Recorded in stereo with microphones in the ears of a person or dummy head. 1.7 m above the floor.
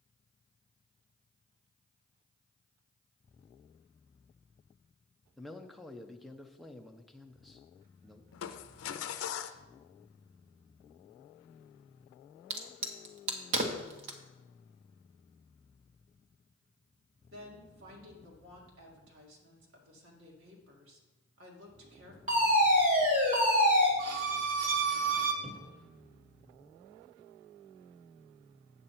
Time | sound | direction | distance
5.4 | a man speaking | centre (ahead or behind) | 0.6 m
8.3 | crushing | 90° left | 0.6 m
12.5 | a crack | 40° right (ahead or behind) | 0.9 m
17.3 | a woman speaking | 85° right | 2 m
22.3 | a fire alarm | 40° right (ahead or behind) | 1.7 m
24.0 | a violin | 80° right | 1.0 m
25.4 | a cupboard door | centre (ahead or behind) | 1.0 m